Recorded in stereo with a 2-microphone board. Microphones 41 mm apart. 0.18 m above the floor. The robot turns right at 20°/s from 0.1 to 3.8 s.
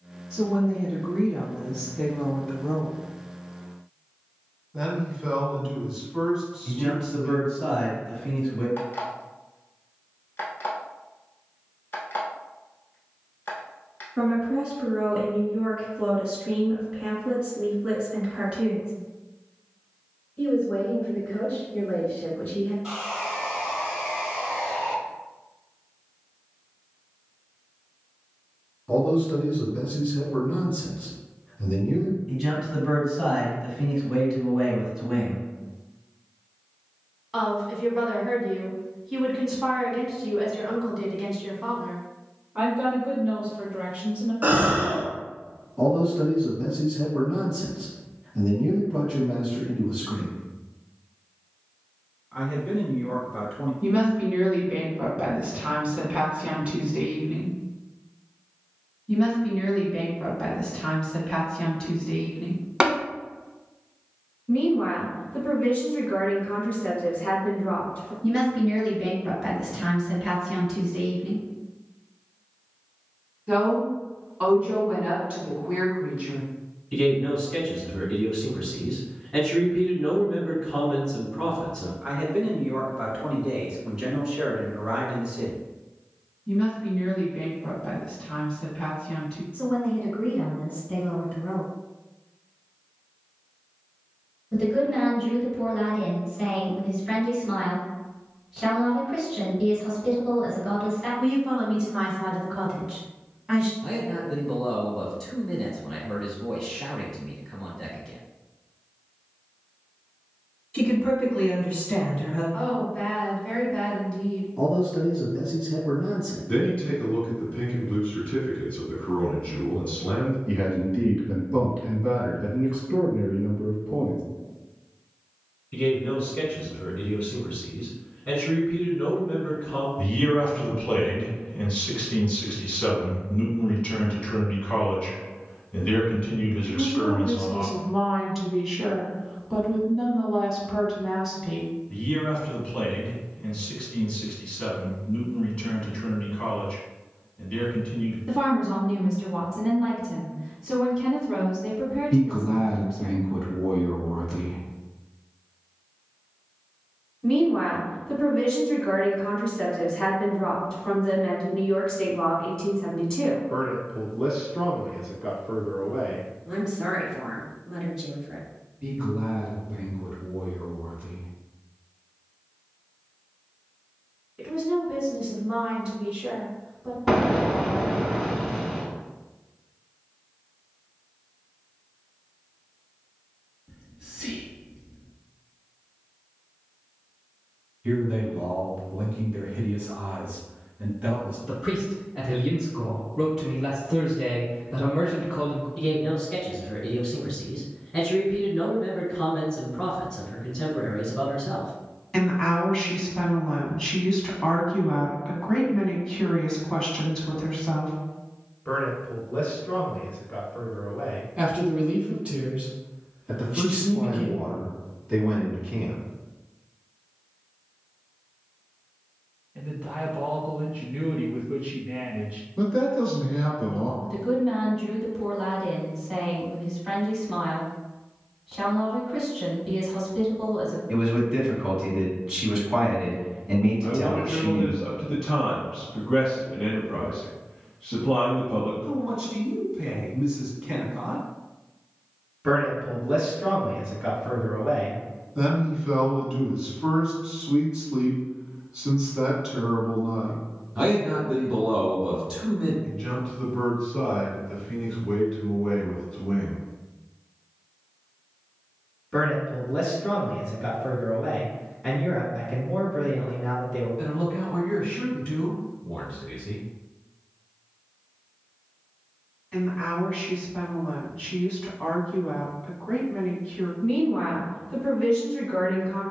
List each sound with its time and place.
0.3 s a woman speaking: 10° right (ahead or behind), 1.3 m; by 3.0 s 15° left (ahead or behind), 1.3 m
4.7 s a man speaking: 10° right (ahead or behind), 1.0 m
6.7 s a man speaking: 15° left (ahead or behind), 2.0 m
8.8 s an alarm clock: 65° left (ahead or behind), 0.9 m
14.2 s a woman speaking: 25° right (ahead or behind), 1.8 m
20.4 s a woman speaking: 30° left (ahead or behind), 1.9 m
22.8 s sawing: 15° right (ahead or behind), 1.7 m
28.9 s a man speaking: 35° left (ahead or behind), 1.9 m
32.3 s a man speaking: 5° right (ahead or behind), 1.1 m
37.3 s a woman speaking: 5° right (ahead or behind), 1.1 m
42.5 s a woman speaking: 30° right (ahead or behind), 1.4 m
44.4 s a gasp: 50° right (ahead or behind), 0.8 m
45.8 s a man speaking: 15° right (ahead or behind), 1.2 m
52.3 s a man speaking: 15° left (ahead or behind), 1.4 m
53.8 s a woman speaking: 30° right (ahead or behind), 1.6 m
59.1 s a woman speaking: 20° left (ahead or behind), 1.1 m
62.8 s tapping: 20° right (ahead or behind), 0.7 m
64.5 s a woman speaking: 40° left (ahead or behind), 1.3 m
68.2 s a woman speaking: 5° right (ahead or behind), 1.9 m
73.5 s a woman speaking: 30° right (ahead or behind), 1.6 m
76.9 s a man speaking: 15° left (ahead or behind), 1.5 m
82.0 s a man speaking: 20° right (ahead or behind), 1.5 m
86.5 s a woman speaking: 10° left (ahead or behind), 1.1 m
89.5 s a woman speaking: 40° left (ahead or behind), 1.7 m
94.5 s a woman speaking: 10° right (ahead or behind), 2.0 m
101.2 s a woman speaking: 15° right (ahead or behind), 1.2 m
103.8 s a man speaking: 10° left (ahead or behind), 1.2 m
110.7 s a woman speaking: 25° left (ahead or behind), 1.1 m
112.5 s a woman speaking: 25° left (ahead or behind), 1.2 m
114.6 s a man speaking: centre (ahead or behind), 1.5 m
116.5 s a man speaking: 35° left (ahead or behind), 1.9 m
120.5 s a man speaking: 30° right (ahead or behind), 1.2 m
125.7 s a man speaking: 40° left (ahead or behind), 1.9 m
130.0 s a man speaking: 35° left (ahead or behind), 1.2 m
136.7 s a woman speaking: centre (ahead or behind), 1.0 m
141.9 s a man speaking: 25° left (ahead or behind), 1.1 m
148.3 s a woman speaking: 10° right (ahead or behind), 1.7 m
152.1 s a man speaking: centre (ahead or behind), 1.1 m
157.2 s a woman speaking: 20° left (ahead or behind), 1.2 m
163.5 s a man speaking: 5° right (ahead or behind), 1.4 m
166.4 s a woman speaking: 10° right (ahead or behind), 1.6 m
168.8 s a man speaking: 25° right (ahead or behind), 1.4 m
174.4 s a woman speaking: 15° right (ahead or behind), 1.2 m
177.1 s an explosion: centre (ahead or behind), 0.7 m
183.7 s whispering: 15° right (ahead or behind), 1.4 m
187.8 s a man speaking: 30° right (ahead or behind), 1.9 m
191.5 s a man speaking: 10° right (ahead or behind), 1.7 m
195.8 s a man speaking: 10° left (ahead or behind), 1.2 m
202.1 s a woman speaking: 15° left (ahead or behind), 1.0 m
208.7 s a man speaking: 35° left (ahead or behind), 1.5 m
211.4 s a man speaking: 30° right (ahead or behind), 1.2 m
213.3 s a man speaking: 10° right (ahead or behind), 1.5 m
219.6 s a man speaking: 35° right (ahead or behind), 1.2 m
222.6 s a man speaking: 10° left (ahead or behind), 1.5 m
224.0 s a woman speaking: 5° right (ahead or behind), 1.3 m
230.9 s a man speaking: 15° right (ahead or behind), 1.2 m
233.8 s a man speaking: 10° left (ahead or behind), 1.1 m
238.8 s a man speaking: 15° right (ahead or behind), 1.4 m
242.4 s a man speaking: 15° right (ahead or behind), 2.0 m
245.3 s a man speaking: 15° right (ahead or behind), 1.4 m
250.8 s a man speaking: 15° right (ahead or behind), 1.6 m
252.8 s a man speaking: 15° left (ahead or behind), 1.4 m
259.1 s a man speaking: 5° left (ahead or behind), 2.0 m
264.0 s a man speaking: 25° left (ahead or behind), 1.9 m
269.5 s a woman speaking: 25° left (ahead or behind), 1.6 m
273.8 s a woman speaking: 20° left (ahead or behind), 1.6 m